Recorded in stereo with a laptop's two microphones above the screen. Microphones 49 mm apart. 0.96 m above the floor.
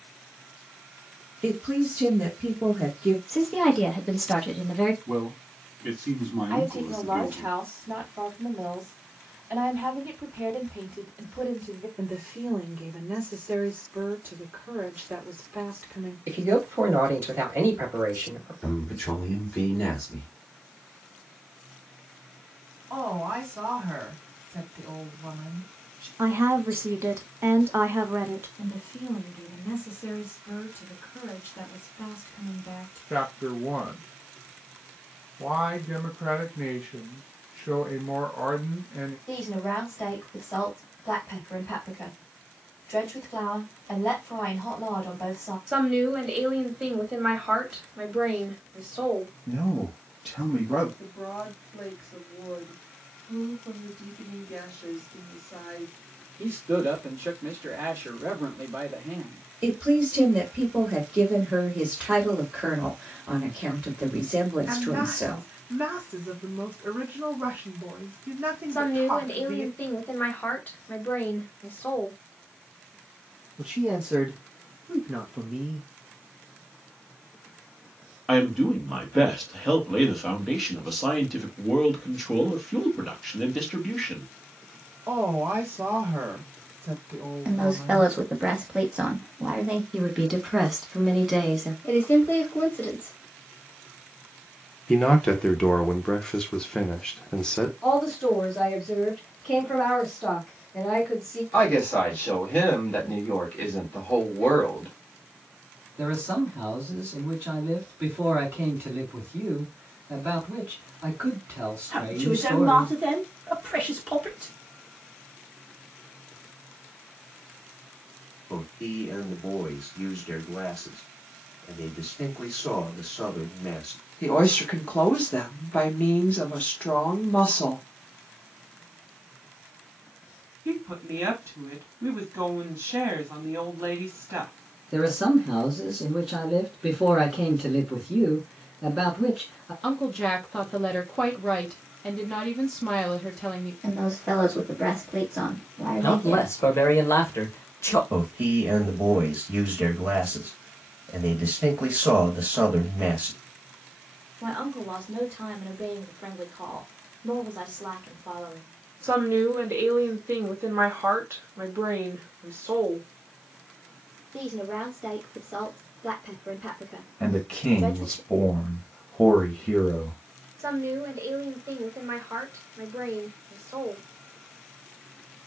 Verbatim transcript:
It pleased him that people had given... Since the idea had been started in the very... Well, it seems my uncle I have taken a large guilty. house not far from the mills, and I am having it prepared and painted and put into... And the feeling gave a necessary spur to the courage that was fast coming... If you go before an audience without any preparation... From Petroleum V. Nasby. Oh, I saw her, said the old woman. I have received it, and I have read it. And the feeling gave a necessary spur to the courage that was fast coming back. Chapter one. Why democratic nations show a more ardent and... Season a round steak with salt, black pepper and paprika. Dredge with flour, and let fry in hot lard on both sides. Some new and alien thing within my heart, my brain, my soul. No, tell me, what? The broad flakes of wood flew from the deepening gashes in the side. He stood up and shook Mister Asher reverently by the hand. It pleased him that people had given her his title of colonel on account of the resemblance and to masses, himself. Masses of the most original Russian boys did nothing Some but new and alien thing within my heart, my brain, my soul. But she answered, "Weep not for me. I am doing my best to help lay the foundation of a scientific world control of fuel production and distribution." Oh, I saw her, said the old And those woman. fellows with the brass plates on, why are they? He would be depressed for many days. It is simply a coincidence. He knocked at their door when breakfast was finished and said, "All the stores, I observed, came from our stock, and I could see..." I guess I'd show him that New York isn't the whole world. There are some houses in which I lived before I came to live with you, about which I could tell strange stories. Haven't you a martyr then? A precious pulpit? Both he and the boys used their glasses, and they distinctly saw the southern mast. The oyster can close them by means of a strong muscle. He put me up to it. We was going shares on the old lady's stuff. There are some houses in which I lived before I came to live with you, about which... Uncle Jack thought the letter quite right, and did not even smile at her telling me... And those fellows with the brass plates on, why are Not they less barbarian laughter. Both he and the boys used their glasses, and they distinctly saw the southern mast. My uncle lost no time in obeying the friendly call, nor was I slack in following. Some new and alien thing within my heart, my brain, my soul. Season a round steak with salt, black pepper and paprika. And a king was born, hoary hero. Some new and alien thing within my heart, my brain, my soul.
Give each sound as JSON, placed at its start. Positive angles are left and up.
{"t": 1.4, "sound": "a woman speaking", "side_deg": -25, "distance_m": 0.9}
{"t": 3.3, "sound": "a woman speaking", "side_deg": 5, "distance_m": 0.8}
{"t": 5.1, "sound": "a man speaking", "side_deg": -35, "distance_m": 1.3}
{"t": 6.5, "sound": "a woman speaking", "side_deg": -50, "distance_m": 2.0}
{"t": 12.0, "sound": "a woman speaking", "side_deg": -35, "distance_m": 1.8}
{"t": 16.3, "sound": "a man speaking", "side_deg": -50, "distance_m": 1.9}
{"t": 18.6, "sound": "a man speaking", "side_deg": 15, "distance_m": 1.9}
{"t": 22.9, "sound": "a woman speaking", "side_deg": -50, "distance_m": 2.5}
{"t": 26.2, "sound": "a woman speaking", "side_deg": -55, "distance_m": 0.5}
{"t": 28.6, "sound": "a woman speaking", "side_deg": 45, "distance_m": 1.8}
{"t": 33.1, "sound": "a man speaking", "side_deg": -15, "distance_m": 0.6}
{"t": 39.3, "sound": "a woman speaking", "side_deg": 30, "distance_m": 2.0}
{"t": 45.7, "sound": "a woman speaking", "side_deg": -20, "distance_m": 2.0}
{"t": 49.5, "sound": "a man speaking", "side_deg": -5, "distance_m": 0.8}
{"t": 51.0, "sound": "a woman speaking", "side_deg": 5, "distance_m": 1.8}
{"t": 56.4, "sound": "a man speaking", "side_deg": -50, "distance_m": 2.0}
{"t": 59.6, "sound": "a woman speaking", "side_deg": -30, "distance_m": 2.0}
{"t": 64.7, "sound": "a woman speaking", "side_deg": -35, "distance_m": 0.8}
{"t": 68.7, "sound": "a woman speaking", "side_deg": 35, "distance_m": 0.9}
{"t": 73.6, "sound": "a man speaking", "side_deg": -15, "distance_m": 0.6}
{"t": 78.3, "sound": "a man speaking", "side_deg": 0, "distance_m": 0.9}
{"t": 85.1, "sound": "a woman speaking", "side_deg": -55, "distance_m": 0.9}
{"t": 87.5, "sound": "a woman speaking", "side_deg": -20, "distance_m": 0.7}
{"t": 89.9, "sound": "a woman speaking", "side_deg": -10, "distance_m": 1.6}
{"t": 91.8, "sound": "a woman speaking", "side_deg": 35, "distance_m": 1.7}
{"t": 94.9, "sound": "a man speaking", "side_deg": 15, "distance_m": 0.6}
{"t": 97.8, "sound": "a woman speaking", "side_deg": 10, "distance_m": 1.4}
{"t": 101.5, "sound": "a woman speaking", "side_deg": 25, "distance_m": 1.5}
{"t": 106.0, "sound": "a man speaking", "side_deg": -50, "distance_m": 2.5}
{"t": 111.9, "sound": "a woman speaking", "side_deg": -25, "distance_m": 1.2}
{"t": 118.5, "sound": "a man speaking", "side_deg": 10, "distance_m": 1.4}
{"t": 124.2, "sound": "a woman speaking", "side_deg": 30, "distance_m": 0.8}
{"t": 130.7, "sound": "a woman speaking", "side_deg": -60, "distance_m": 1.5}
{"t": 134.9, "sound": "a man speaking", "side_deg": -5, "distance_m": 1.5}
{"t": 139.8, "sound": "a woman speaking", "side_deg": 10, "distance_m": 0.6}
{"t": 143.8, "sound": "a woman speaking", "side_deg": 5, "distance_m": 1.2}
{"t": 146.0, "sound": "a man speaking", "side_deg": 65, "distance_m": 0.7}
{"t": 148.1, "sound": "a man speaking", "side_deg": -35, "distance_m": 1.1}
{"t": 154.4, "sound": "a woman speaking", "side_deg": -30, "distance_m": 1.7}
{"t": 159.0, "sound": "a woman speaking", "side_deg": -55, "distance_m": 1.3}
{"t": 164.3, "sound": "a woman speaking", "side_deg": -20, "distance_m": 1.8}
{"t": 167.2, "sound": "a man speaking", "side_deg": 15, "distance_m": 1.0}
{"t": 170.6, "sound": "a woman speaking", "side_deg": -75, "distance_m": 1.0}